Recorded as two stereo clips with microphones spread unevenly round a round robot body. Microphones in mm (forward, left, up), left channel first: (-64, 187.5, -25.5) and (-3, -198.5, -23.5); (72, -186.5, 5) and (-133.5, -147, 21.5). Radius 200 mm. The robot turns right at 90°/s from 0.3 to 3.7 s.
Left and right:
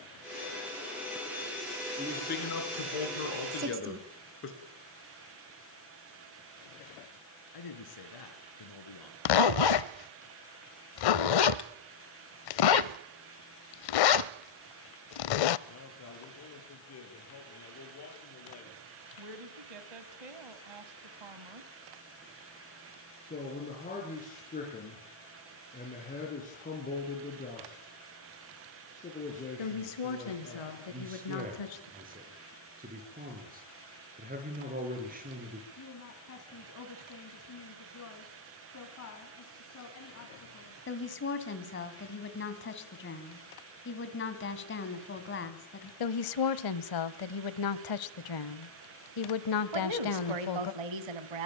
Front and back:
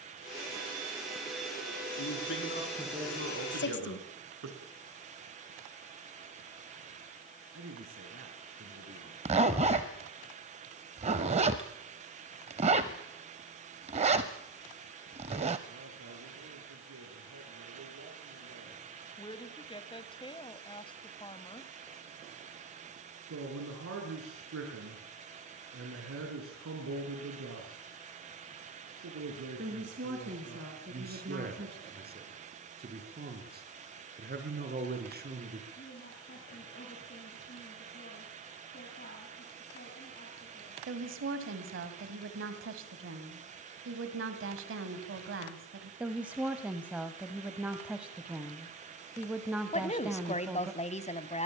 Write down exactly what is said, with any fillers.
You've big enough to hold her all together. sixty. I didn't just say that. Where did you get that tail? Asked the farmer. So when the heart is stricken and the head is tumbled into dust, civilization. And he swore to himself that he would not touch them. I said, to be harmless. But have you not already shown me the... Though he swore to himself that he would not touch the gem, he would not dash down the full glass. That though he swore to himself that he would not touch the gem, he would not what dash news? Down the full glass. Both ladies in a breath.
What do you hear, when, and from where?
2.0 s a man speaking: straight ahead, 4.5 m; by 4.5 s 155° left, 4.5 m
3.5 s a woman speaking: 30° right, 1.8 m; by 4.1 s 15° right, 1.8 m
7.5 s a man speaking: 130° left, 4 m
9.2 s a zipper: 105° left, 0.6 m
15.7 s a man speaking: 150° left, 7 m
19.2 s a woman speaking: 70° right, 2 m
23.3 s a man speaking: 170° left, 5 m
29.6 s a woman speaking: 115° left, 4 m
30.9 s a man speaking: 150° right, 5.5 m
35.8 s a woman speaking: 45° left, 2.5 m
40.9 s a woman speaking: 155° left, 2.5 m
46.0 s a woman speaking: 80° left, 1.4 m
49.7 s a woman speaking: 65° right, 2 m